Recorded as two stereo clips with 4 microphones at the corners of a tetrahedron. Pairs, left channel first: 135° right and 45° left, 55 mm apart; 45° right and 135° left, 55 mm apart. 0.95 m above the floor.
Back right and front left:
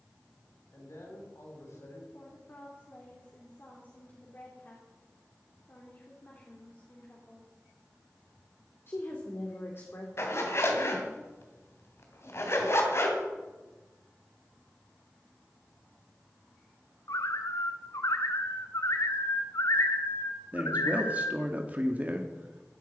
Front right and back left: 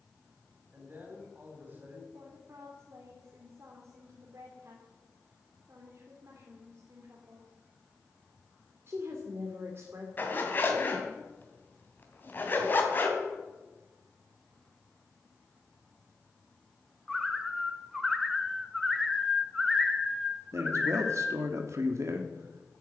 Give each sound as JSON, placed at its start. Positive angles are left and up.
{"t": 0.7, "sound": "a man speaking", "azimuth_deg": -170, "distance_m": 6.0}
{"t": 2.1, "sound": "a woman speaking", "azimuth_deg": 175, "distance_m": 3.0}
{"t": 8.9, "sound": "a woman speaking", "azimuth_deg": 180, "distance_m": 2.5}
{"t": 10.2, "sound": "a zipper", "azimuth_deg": -100, "distance_m": 3.0}
{"t": 17.1, "sound": "a bird", "azimuth_deg": -135, "distance_m": 1.7}
{"t": 20.5, "sound": "a man speaking", "azimuth_deg": 105, "distance_m": 1.5}